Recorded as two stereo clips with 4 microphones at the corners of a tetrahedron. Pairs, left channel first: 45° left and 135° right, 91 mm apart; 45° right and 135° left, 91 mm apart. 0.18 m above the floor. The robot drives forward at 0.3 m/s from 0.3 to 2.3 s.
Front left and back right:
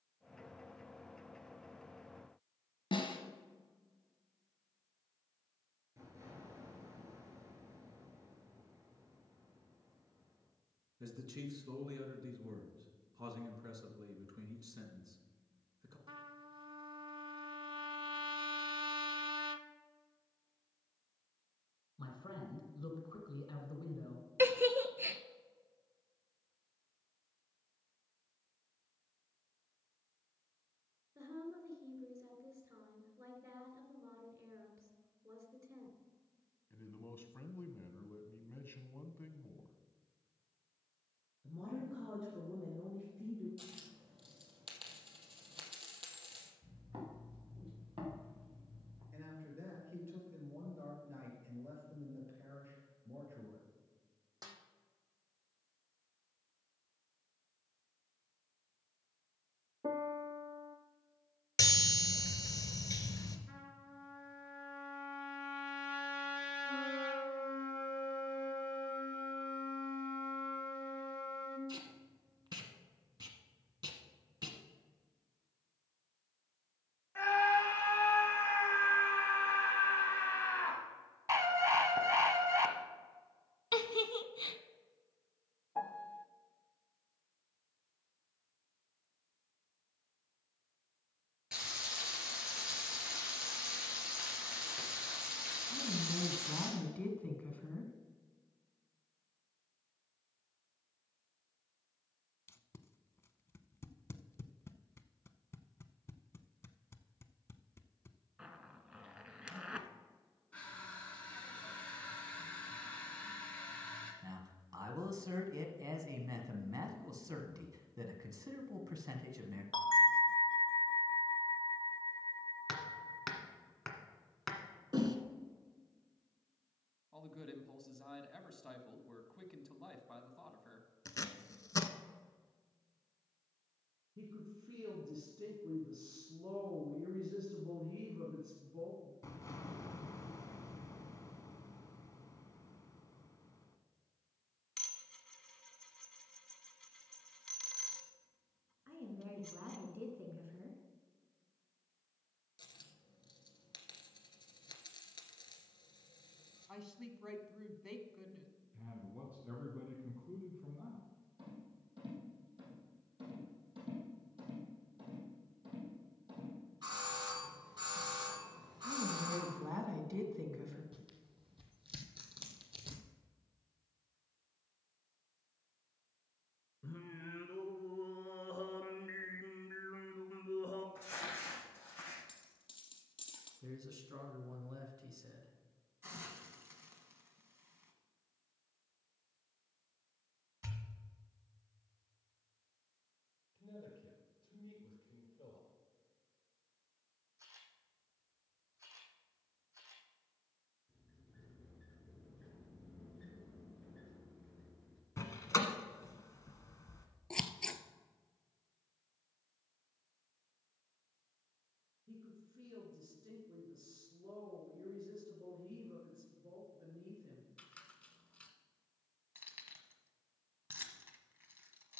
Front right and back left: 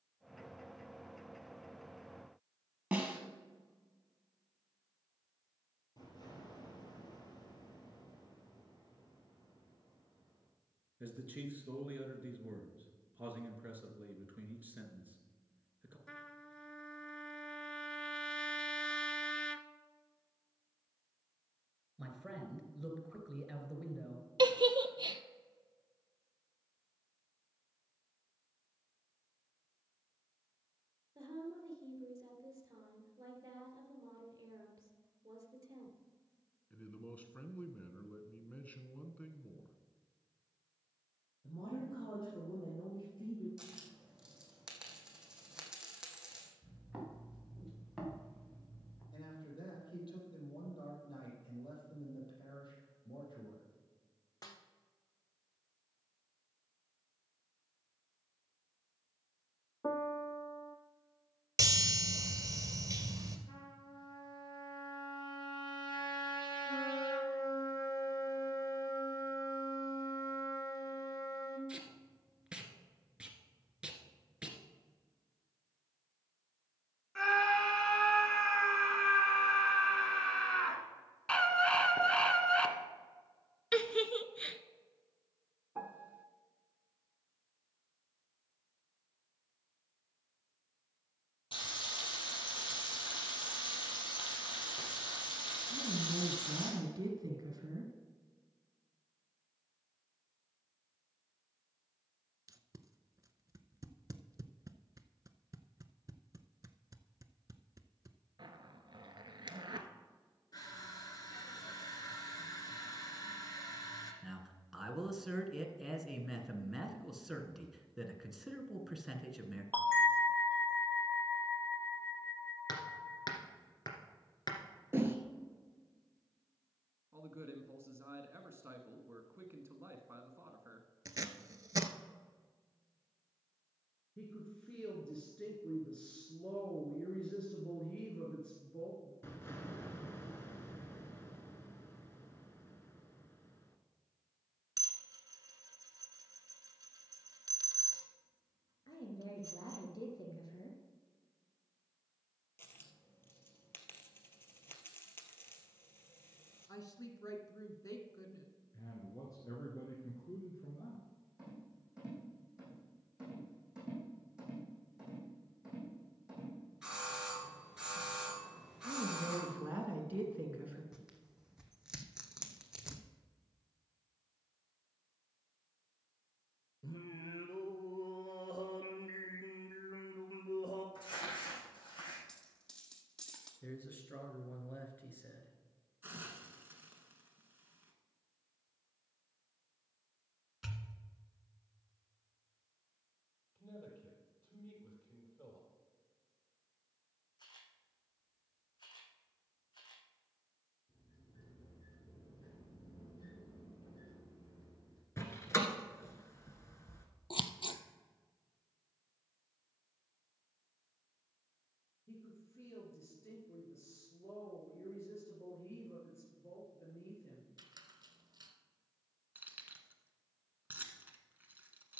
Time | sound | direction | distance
2.9 | a snare drum | 60° left | 2 m
6.0 | an explosion | 80° right | 3.5 m
11.0 | a man speaking | 160° right | 2 m
16.1 | a trumpet | 125° right | 0.5 m
22.0 | a man speaking | 45° left | 2.5 m
24.4 | a giggle | 165° left | 0.7 m
31.1 | a woman speaking | straight behind | 2.5 m
36.7 | a man speaking | 10° left | 1.1 m
41.4 | a woman speaking | 55° right | 3.5 m
43.6 | a dropped coin | 145° right | 2 m
46.6 | footsteps | 150° right | 5.5 m
49.1 | a man speaking | 70° right | 4.5 m
54.4 | a snare drum | 90° right | 1.7 m
59.8 | a piano | 105° right | 0.7 m
61.6 | a chime | 90° left | 1.3 m
63.5 | a trumpet | 55° right | 3 m
66.7 | a flute | 25° right | 1.6 m
71.7 | tape being pulled | 150° right | 1.4 m
77.2 | a scream | 30° left | 1.8 m
81.3 | a scream | 115° right | 1.2 m
83.7 | a giggle | 30° left | 0.6 m
85.8 | a piano | 95° left | 0.7 m
91.5 | frying | 55° right | 4 m
95.7 | a woman speaking | 115° left | 1.6 m
102.5 | tape being pulled | 100° left | 0.6 m
108.4 | a zipper | 145° left | 0.9 m
110.5 | crushing | 25° right | 2.5 m
114.2 | a man speaking | 140° right | 1.6 m
119.7 | a bell | 25° left | 1.0 m
122.7 | hammering | 40° right | 1.9 m
124.9 | a whoosh | 165° right | 1.1 m
127.1 | a man speaking | 125° left | 1.3 m
131.1 | tape being pulled | 90° left | 0.7 m
134.2 | a woman speaking | 120° right | 1.9 m
139.2 | an explosion | 5° left | 1.1 m
144.8 | dishes clattering | 130° left | 1.2 m
148.9 | a woman speaking | 70° right | 2.0 m
152.6 | a dropped coin | 15° left | 1.2 m
156.7 | a woman speaking | 55° right | 1.5 m
158.7 | a man speaking | 70° right | 1.6 m
161.4 | a rattle | 145° right | 4.5 m
166.8 | a doorbell | 145° right | 3.5 m
168.8 | a woman speaking | 165° right | 2 m
170.9 | tearing paper | 145° right | 1.1 m
176.8 | singing | 15° right | 1.2 m
180.9 | crumpling | 25° right | 4.5 m
182.3 | a dropped coin | 35° left | 1.9 m
183.6 | a man speaking | 105° right | 2 m
186.0 | a hiss | 175° right | 1.4 m
190.6 | a pop | 140° right | 1.7 m
193.6 | a man speaking | 20° left | 4.5 m
197.4 | a camera shutter | 80° right | 1.8 m
200.9 | a sliding door | 35° right | 4 m
205.2 | a door slam | straight ahead | 1.5 m
207.3 | scissors | 35° right | 0.7 m
212.1 | a woman speaking | 100° right | 3.5 m
217.6 | a squeak | 120° left | 1.5 m
219.3 | keys jangling | straight behind | 1.2 m